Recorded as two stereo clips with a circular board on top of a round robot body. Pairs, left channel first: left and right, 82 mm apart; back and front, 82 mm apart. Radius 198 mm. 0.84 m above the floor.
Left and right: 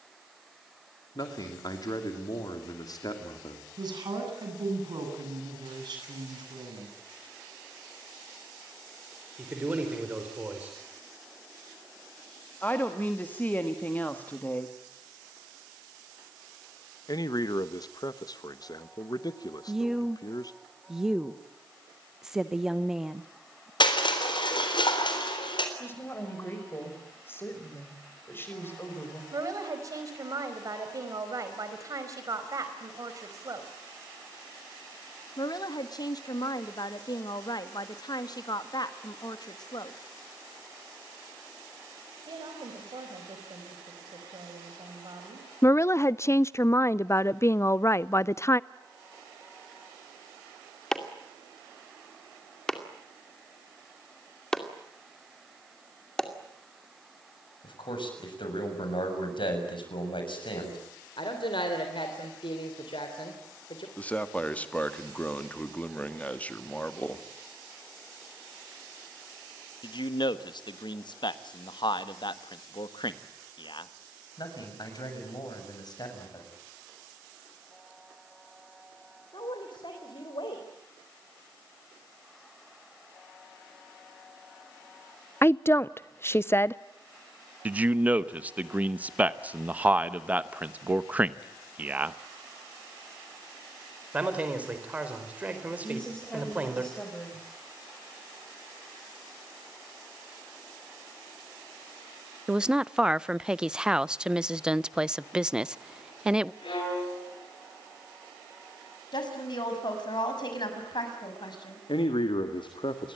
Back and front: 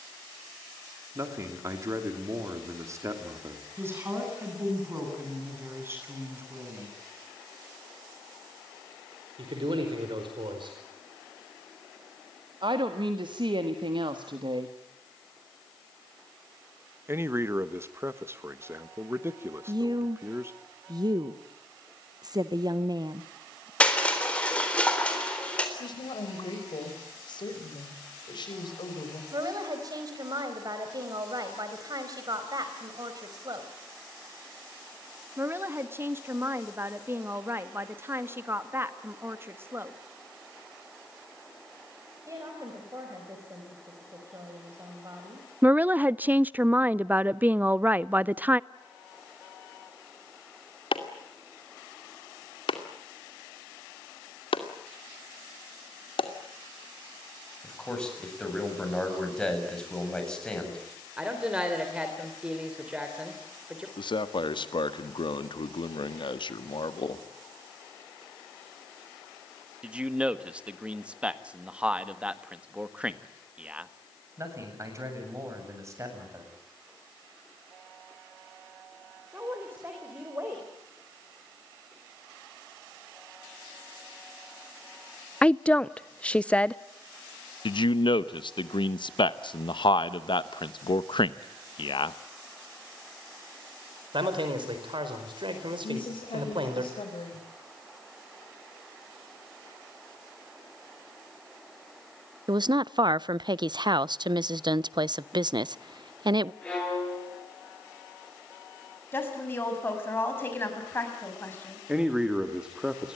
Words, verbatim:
Nothing I dreaded more than a stepmother. His heart had been broken in a very strange way. You could do anything with those boys. I don't mean to see anything else today. Any reader of this preface, for example, ridiculous though it appears. You, said the young man. She's not ungrateful, certainly, but she was overwhelmed. Marilla had changed her mind about it being all right by the time she got back from Orchard Slope. Marilla had changed her mind about it being all right by the time she got back from Orchard Slope. Marilla had changed her mind about it being all right by the time... Of course, if the real Bernard were dead, as Will might stand. I don't deny that I've had some feelings for Jackson, but you... The sapphire spark had grown to a glimmering azure marble. Did you notice the green specks in the hide of that Principal Cringer? He asked. Nothing I dreaded more than a stepmother. No one expected you to wait. I don't, she said. Did you notice the green specks in the hide of that Principal Cringer? He asked. Simultaneously, Tarzan was dragged from his feet, and the plane burst. It was not far from Peggy's house to Missus Dunn's place of business, and it... Just when the old folks are all taken up with practical questions. Any reader of this preface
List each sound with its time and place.
1.1 s a man speaking: 55° left, 3 m
3.8 s a woman speaking: 60° right, 9.5 m
9.4 s a man speaking: 20° right, 5 m
12.6 s a woman speaking: 20° left, 1.6 m
17.1 s a man speaking: 60° left, 1.4 m
19.7 s a woman speaking: 10° right, 1.3 m
23.8 s crushing: 105° left, 4 m
25.8 s a woman speaking: 150° left, 6 m
29.3 s a woman speaking: 45° right, 4.5 m
35.4 s a woman speaking: 60° left, 2 m
42.3 s a woman speaking: 55° right, 4.5 m
45.6 s a woman speaking: 60° left, 0.6 m
50.9 s chopping: 175° left, 2.5 m
57.6 s a man speaking: 100° left, 7 m
61.2 s a woman speaking: 80° left, 3 m
64.0 s a man speaking: 160° left, 1.8 m
69.8 s a man speaking: 75° left, 1.7 m
74.4 s a man speaking: 55° left, 8 m
79.3 s a man speaking: 65° left, 4 m
85.4 s a woman speaking: 115° left, 0.7 m
87.7 s a man speaking: 160° right, 0.9 m
94.1 s a man speaking: 20° right, 4.5 m
95.8 s a woman speaking: 165° left, 5 m
102.5 s a woman speaking: 10° right, 0.6 m
106.6 s a violin: 100° left, 10 m
109.1 s a woman speaking: 115° left, 6 m
111.9 s a man speaking: 80° left, 1.7 m